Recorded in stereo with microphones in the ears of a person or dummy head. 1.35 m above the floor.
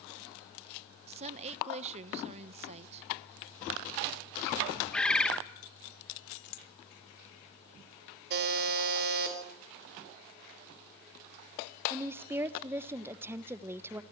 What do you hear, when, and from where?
1.1 s a woman speaking: 35° right (ahead or behind), 1.0 m
4.9 s a bird: 5° left (ahead or behind), 1.6 m
8.3 s a buzzer: 55° right (ahead or behind), 4 m
11.9 s a woman speaking: 10° right (ahead or behind), 1.0 m